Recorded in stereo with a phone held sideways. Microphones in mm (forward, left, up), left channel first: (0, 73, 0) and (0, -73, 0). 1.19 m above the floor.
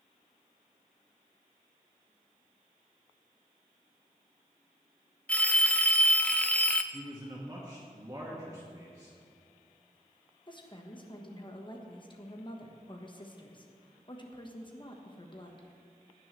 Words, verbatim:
She was in a much larger space. His friends find in her a likeness to her mother or her sisters, or to persons not of her blood.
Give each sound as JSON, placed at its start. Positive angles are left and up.
{"t": 5.3, "sound": "a phone ringing", "side_deg": 10, "distance_m": 0.5}
{"t": 6.9, "sound": "a man speaking", "side_deg": -25, "distance_m": 1.8}
{"t": 10.5, "sound": "a woman speaking", "side_deg": 35, "distance_m": 1.3}